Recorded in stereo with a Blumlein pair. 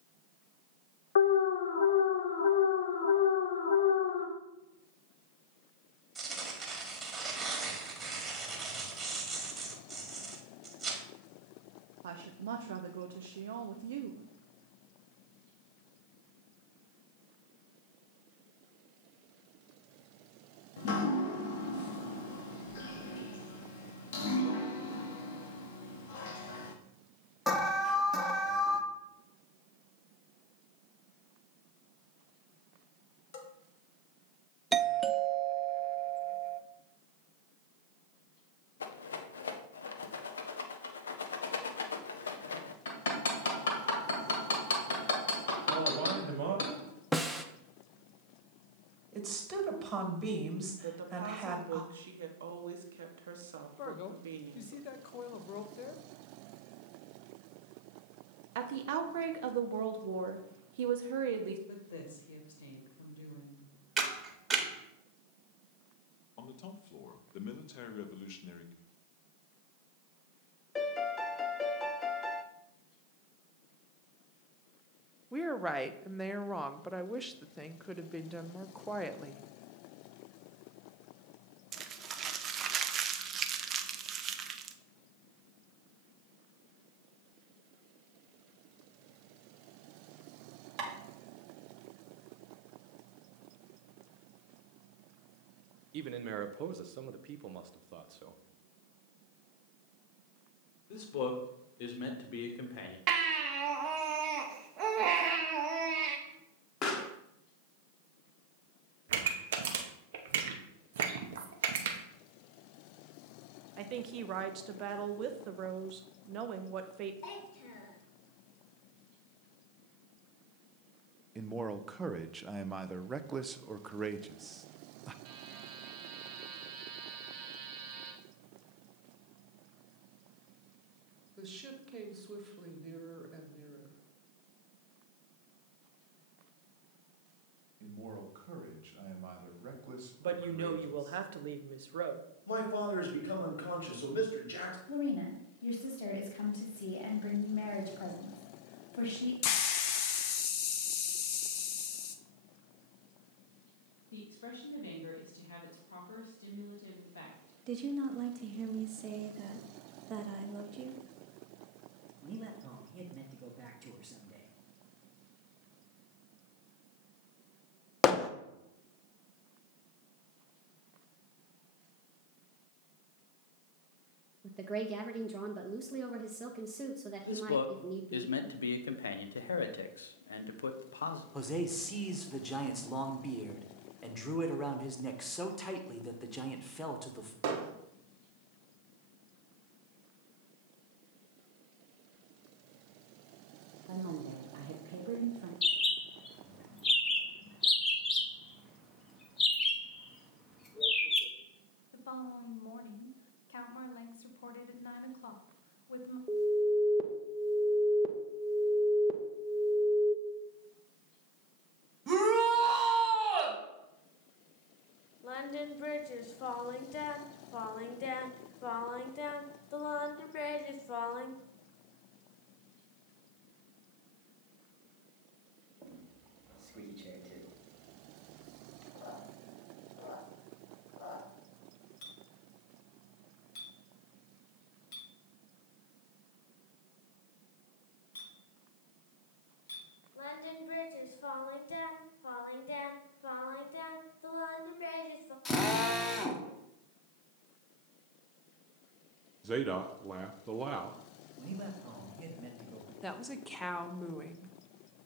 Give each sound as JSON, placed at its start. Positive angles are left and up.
{"t": 1.1, "sound": "an alarm", "azimuth_deg": 60, "distance_m": 0.7}
{"t": 6.2, "sound": "tearing paper", "azimuth_deg": -10, "distance_m": 1.6}
{"t": 12.0, "sound": "a woman speaking", "azimuth_deg": -60, "distance_m": 0.5}
{"t": 20.8, "sound": "dripping", "azimuth_deg": 55, "distance_m": 1.0}
{"t": 27.5, "sound": "an alarm", "azimuth_deg": 10, "distance_m": 0.9}
{"t": 33.3, "sound": "a bell", "azimuth_deg": 50, "distance_m": 1.0}
{"t": 34.7, "sound": "a doorbell", "azimuth_deg": -10, "distance_m": 0.5}
{"t": 38.8, "sound": "a rattle", "azimuth_deg": 70, "distance_m": 0.5}
{"t": 42.9, "sound": "hammering", "azimuth_deg": 60, "distance_m": 1.6}
{"t": 45.7, "sound": "a man speaking", "azimuth_deg": -50, "distance_m": 1.4}
{"t": 47.1, "sound": "a snare drum", "azimuth_deg": 5, "distance_m": 0.6}
{"t": 49.1, "sound": "a woman speaking", "azimuth_deg": -25, "distance_m": 1.7}
{"t": 50.8, "sound": "a woman speaking", "azimuth_deg": -65, "distance_m": 1.0}
{"t": 53.8, "sound": "a man speaking", "azimuth_deg": 45, "distance_m": 0.7}
{"t": 58.5, "sound": "a woman speaking", "azimuth_deg": -55, "distance_m": 0.9}
{"t": 61.7, "sound": "a woman speaking", "azimuth_deg": 60, "distance_m": 1.5}
{"t": 64.0, "sound": "a camera shutter", "azimuth_deg": -15, "distance_m": 1.5}
{"t": 66.4, "sound": "a man speaking", "azimuth_deg": 45, "distance_m": 0.8}
{"t": 70.8, "sound": "a piano", "azimuth_deg": 20, "distance_m": 0.5}
{"t": 75.3, "sound": "a woman speaking", "azimuth_deg": 0, "distance_m": 0.5}
{"t": 81.7, "sound": "crumpling", "azimuth_deg": -25, "distance_m": 0.6}
{"t": 90.8, "sound": "tapping", "azimuth_deg": -35, "distance_m": 1.5}
{"t": 95.9, "sound": "a man speaking", "azimuth_deg": -40, "distance_m": 0.6}
{"t": 100.9, "sound": "a man speaking", "azimuth_deg": 50, "distance_m": 1.2}
{"t": 103.1, "sound": "a baby crying", "azimuth_deg": -35, "distance_m": 1.1}
{"t": 106.8, "sound": "a pop", "azimuth_deg": 30, "distance_m": 1.1}
{"t": 109.1, "sound": "a pop", "azimuth_deg": -60, "distance_m": 0.8}
{"t": 113.8, "sound": "a woman speaking", "azimuth_deg": -35, "distance_m": 0.8}
{"t": 117.2, "sound": "a child speaking", "azimuth_deg": 45, "distance_m": 1.3}
{"t": 121.3, "sound": "a man speaking", "azimuth_deg": -15, "distance_m": 0.5}
{"t": 125.2, "sound": "a buzzer", "azimuth_deg": -50, "distance_m": 1.5}
{"t": 131.4, "sound": "a woman speaking", "azimuth_deg": -15, "distance_m": 1.6}
{"t": 137.8, "sound": "a man speaking", "azimuth_deg": -55, "distance_m": 1.4}
{"t": 140.2, "sound": "a woman speaking", "azimuth_deg": -60, "distance_m": 0.7}
{"t": 142.5, "sound": "a man speaking", "azimuth_deg": 65, "distance_m": 1.7}
{"t": 144.9, "sound": "a woman speaking", "azimuth_deg": 60, "distance_m": 1.6}
{"t": 149.4, "sound": "a hiss", "azimuth_deg": 45, "distance_m": 0.6}
{"t": 154.1, "sound": "a woman speaking", "azimuth_deg": 70, "distance_m": 1.1}
{"t": 157.7, "sound": "a woman speaking", "azimuth_deg": -30, "distance_m": 1.1}
{"t": 162.2, "sound": "a man speaking", "azimuth_deg": -30, "distance_m": 1.2}
{"t": 168.0, "sound": "hammering", "azimuth_deg": 30, "distance_m": 0.5}
{"t": 174.4, "sound": "a woman speaking", "azimuth_deg": -15, "distance_m": 0.9}
{"t": 177.3, "sound": "a man speaking", "azimuth_deg": 70, "distance_m": 0.5}
{"t": 181.3, "sound": "a man speaking", "azimuth_deg": 15, "distance_m": 1.2}
{"t": 187.4, "sound": "hammering", "azimuth_deg": -55, "distance_m": 1.1}
{"t": 193.9, "sound": "a woman speaking", "azimuth_deg": -55, "distance_m": 0.8}
{"t": 195.6, "sound": "a bird", "azimuth_deg": 15, "distance_m": 0.9}
{"t": 201.9, "sound": "a woman speaking", "azimuth_deg": 65, "distance_m": 0.7}
{"t": 206.3, "sound": "an alarm", "azimuth_deg": -10, "distance_m": 0.8}
{"t": 212.1, "sound": "a shout", "azimuth_deg": -25, "distance_m": 1.9}
{"t": 215.2, "sound": "singing", "azimuth_deg": 40, "distance_m": 0.7}
{"t": 225.8, "sound": "a squeak", "azimuth_deg": -15, "distance_m": 1.6}
{"t": 228.9, "sound": "a squeak", "azimuth_deg": 45, "distance_m": 1.4}
{"t": 232.0, "sound": "a clink", "azimuth_deg": 40, "distance_m": 1.4}
{"t": 238.2, "sound": "a clink", "azimuth_deg": 65, "distance_m": 1.8}
{"t": 240.2, "sound": "singing", "azimuth_deg": 65, "distance_m": 0.7}
{"t": 245.4, "sound": "a drill", "azimuth_deg": 20, "distance_m": 1.0}
{"t": 249.4, "sound": "a man speaking", "azimuth_deg": -15, "distance_m": 0.5}
{"t": 251.4, "sound": "a man speaking", "azimuth_deg": -40, "distance_m": 1.5}
{"t": 253.0, "sound": "a woman speaking", "azimuth_deg": 5, "distance_m": 0.7}